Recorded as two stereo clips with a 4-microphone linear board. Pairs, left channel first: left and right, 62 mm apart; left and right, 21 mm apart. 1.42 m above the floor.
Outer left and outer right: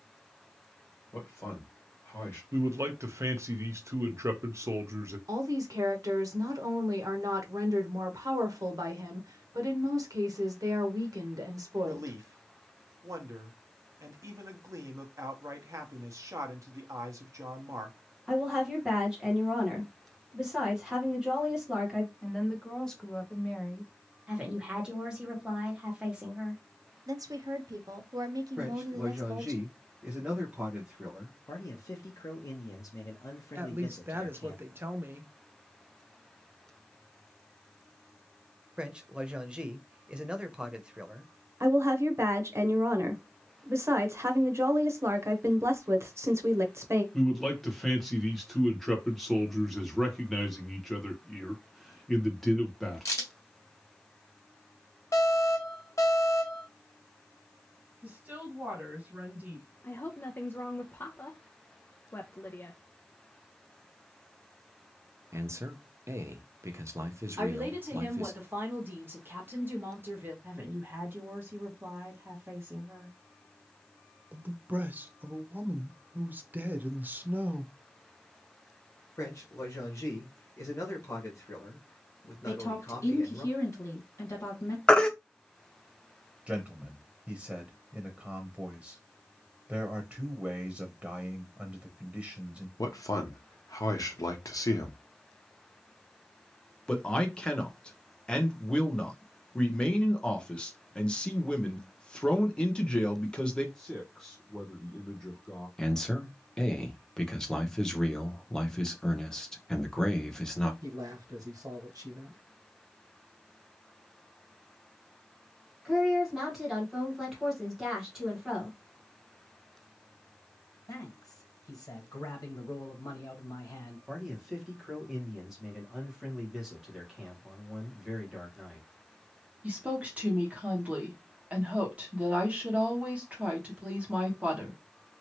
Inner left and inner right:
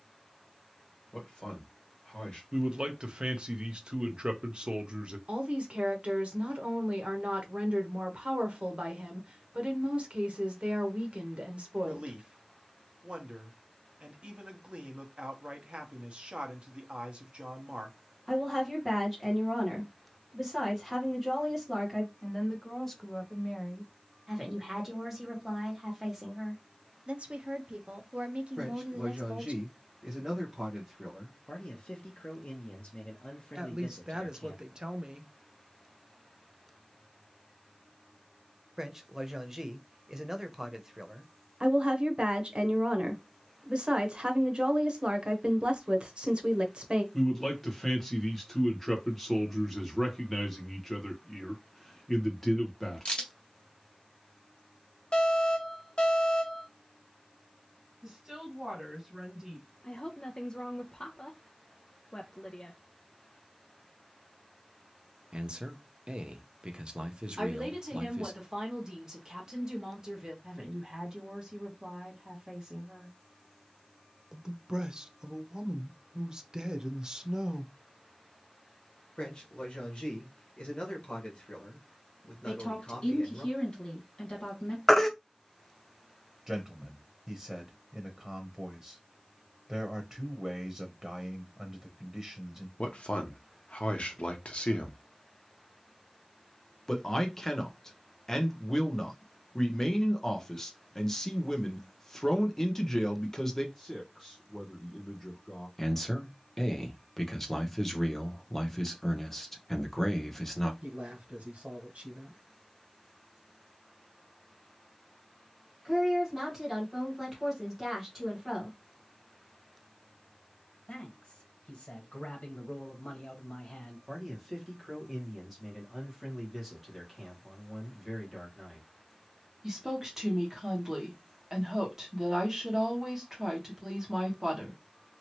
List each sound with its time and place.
1.1 s a man speaking: 45° left (ahead or behind), 1.7 m
2.5 s a man speaking: 50° right (ahead or behind), 0.7 m
5.3 s a woman speaking: 70° right (ahead or behind), 0.9 m
11.8 s a man speaking: 60° right (ahead or behind), 1.0 m
18.3 s a woman speaking: 10° right (ahead or behind), 1.4 m
22.2 s a woman speaking: 10° left (ahead or behind), 0.9 m
24.3 s a woman speaking: 15° right (ahead or behind), 1.6 m
27.1 s a woman speaking: 70° right (ahead or behind), 0.6 m
28.6 s a man speaking: 15° right (ahead or behind), 1.1 m
31.5 s a man speaking: 60° left (ahead or behind), 0.7 m
33.5 s a woman speaking: 35° right (ahead or behind), 0.7 m
38.8 s a man speaking: 15° right (ahead or behind), 0.7 m
41.6 s a woman speaking: 50° right (ahead or behind), 0.7 m
47.1 s a man speaking: 5° left (ahead or behind), 1.1 m
53.0 s a crack: 50° left (ahead or behind), 1.3 m
55.1 s an alarm: 55° left (ahead or behind), 0.9 m
58.0 s a woman speaking: 25° right (ahead or behind), 2 m
59.8 s a woman speaking: 35° left (ahead or behind), 0.5 m
65.3 s a man speaking: 50° right (ahead or behind), 0.6 m
67.4 s a woman speaking: 35° right (ahead or behind), 1.5 m
70.4 s a woman speaking: 30° right (ahead or behind), 1.9 m
74.3 s a man speaking: 30° right (ahead or behind), 0.6 m
79.2 s a man speaking: 55° left (ahead or behind), 1.3 m
82.5 s a woman speaking: 50° left (ahead or behind), 1.8 m
84.9 s a baby crying: 15° left (ahead or behind), 0.5 m
86.5 s a man speaking: 20° right (ahead or behind), 0.7 m
92.8 s a man speaking: 65° left (ahead or behind), 0.8 m
96.9 s a man speaking: 15° left (ahead or behind), 0.8 m
103.8 s a man speaking: 10° left (ahead or behind), 0.9 m
105.8 s a man speaking: 10° left (ahead or behind), 0.8 m
110.8 s a man speaking: 85° right, 1.4 m
115.8 s a woman speaking: 5° right (ahead or behind), 1.5 m
120.9 s a man speaking: 70° left (ahead or behind), 1.2 m
124.1 s a man speaking: 5° right (ahead or behind), 1.7 m
129.6 s a woman speaking: 20° right (ahead or behind), 1.5 m